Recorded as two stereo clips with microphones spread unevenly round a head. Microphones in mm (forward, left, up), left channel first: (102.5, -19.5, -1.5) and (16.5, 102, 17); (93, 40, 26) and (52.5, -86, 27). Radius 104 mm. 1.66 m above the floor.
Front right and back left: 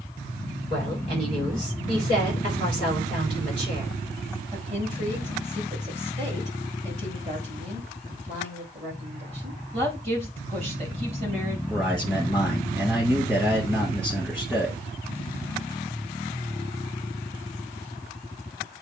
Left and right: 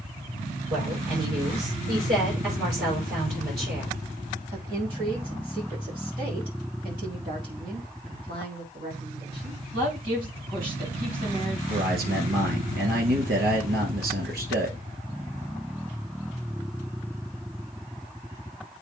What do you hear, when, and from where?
0.7 s a woman speaking: 175° left, 5 m
4.5 s a woman speaking: 175° right, 4.5 m
9.7 s a woman speaking: 170° right, 4 m
11.7 s a man speaking: 155° right, 3 m